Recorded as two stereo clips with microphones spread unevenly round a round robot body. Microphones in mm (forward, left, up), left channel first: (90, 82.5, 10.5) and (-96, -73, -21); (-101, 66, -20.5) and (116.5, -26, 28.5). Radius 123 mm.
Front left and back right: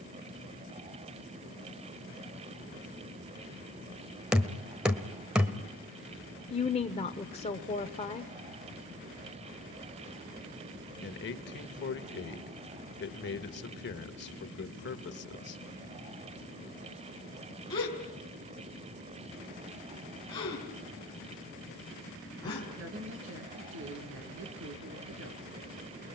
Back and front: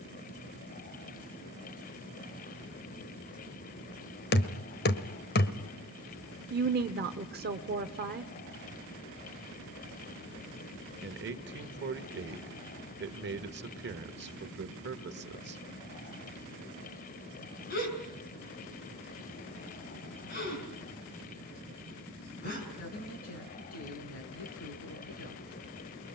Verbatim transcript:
You need not look so horrified. In eighteen forty-eight, it made its appearance for good purposes.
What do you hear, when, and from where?
4.3 s knocking: 140° left, 1.2 m
6.5 s a woman speaking: 10° right, 0.9 m
11.0 s a man speaking: 10° left, 1.4 m
17.7 s a gasp: 110° left, 4.5 m
22.8 s a woman speaking: 175° right, 4 m